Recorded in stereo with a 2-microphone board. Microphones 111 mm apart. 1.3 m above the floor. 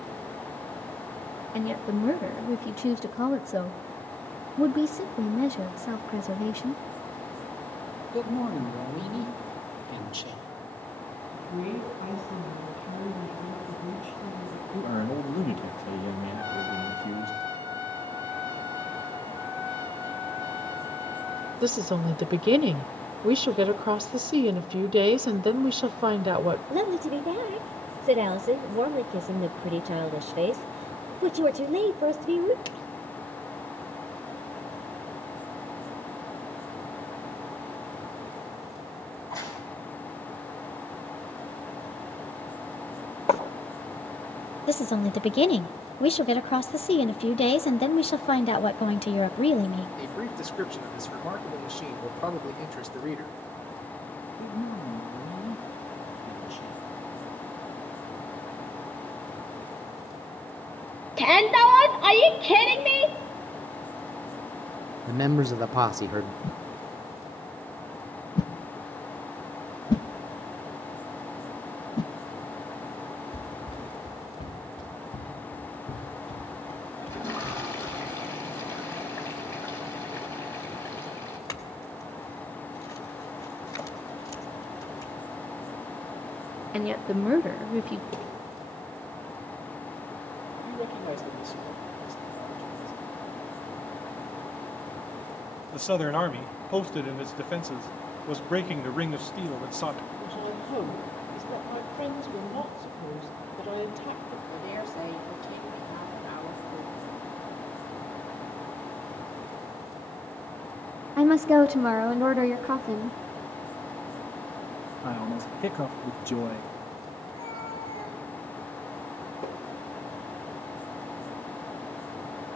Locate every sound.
1.5 s a woman speaking: 25° left (ahead or behind), 1.1 m
8.1 s a man speaking: 45° left (ahead or behind), 3 m
11.3 s a woman speaking: 80° left, 10 m
14.7 s a man speaking: 70° left (ahead or behind), 2 m
16.4 s a trumpet: 20° left (ahead or behind), 4.5 m
21.6 s a woman speaking: 45° right (ahead or behind), 0.7 m
26.7 s a woman speaking: 75° right (ahead or behind), 0.6 m
32.6 s a finger snap: 45° left (ahead or behind), 2 m
39.2 s a crack: 30° left (ahead or behind), 7.5 m
43.3 s writing: 65° left (ahead or behind), 1.5 m
44.7 s a woman speaking: 60° left (ahead or behind), 0.7 m
50.0 s a man speaking: 5° left (ahead or behind), 1.7 m
54.4 s a man speaking: 75° left (ahead or behind), 2.0 m
61.2 s a shout: centre (ahead or behind), 0.9 m
65.1 s a man speaking: 35° right (ahead or behind), 0.6 m
66.4 s a whoosh: 40° left (ahead or behind), 0.8 m
73.3 s running footsteps: 45° left (ahead or behind), 5.5 m; by 78.0 s 80° left, 9.5 m
77.0 s a toilet flushing: 20° left (ahead or behind), 5.5 m
81.5 s a clink: 30° left (ahead or behind), 3 m
86.7 s a woman speaking: 10° right (ahead or behind), 0.7 m
88.1 s a thud: 15° left (ahead or behind), 7 m
90.5 s a man speaking: 55° left (ahead or behind), 4 m
95.7 s a man speaking: 10° left (ahead or behind), 0.9 m
100.2 s a woman speaking: 80° left, 4 m
104.5 s a woman speaking: 35° left (ahead or behind), 3.5 m
111.2 s a woman speaking: 15° right (ahead or behind), 0.7 m
115.0 s a man speaking: 20° left (ahead or behind), 0.9 m
117.2 s a cat meowing: 45° left (ahead or behind), 6 m
119.4 s tapping: 70° left (ahead or behind), 2 m